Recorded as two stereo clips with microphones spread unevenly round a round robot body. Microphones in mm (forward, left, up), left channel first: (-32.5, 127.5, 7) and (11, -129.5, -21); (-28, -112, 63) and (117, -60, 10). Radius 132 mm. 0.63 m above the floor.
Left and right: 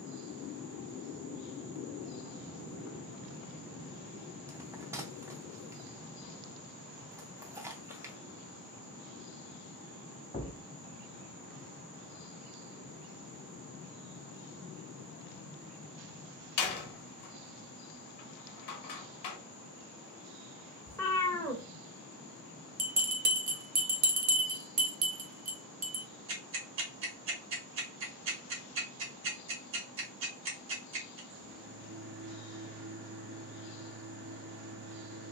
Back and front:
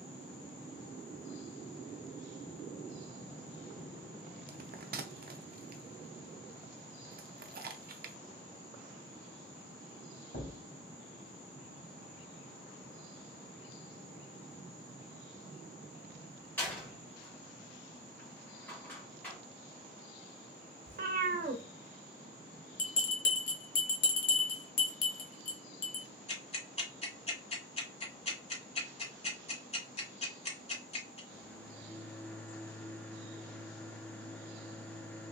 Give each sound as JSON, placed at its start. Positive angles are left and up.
{"t": 4.5, "sound": "a bell", "azimuth_deg": 0, "distance_m": 0.5}
{"t": 10.3, "sound": "a thud", "azimuth_deg": 165, "distance_m": 1.5}
{"t": 16.6, "sound": "a door slam", "azimuth_deg": 110, "distance_m": 0.9}
{"t": 20.9, "sound": "a cat meowing", "azimuth_deg": 15, "distance_m": 0.7}
{"t": 22.8, "sound": "a bell", "azimuth_deg": -145, "distance_m": 0.7}
{"t": 26.3, "sound": "ticking", "azimuth_deg": -105, "distance_m": 1.6}
{"t": 31.3, "sound": "a microwave", "azimuth_deg": -60, "distance_m": 0.6}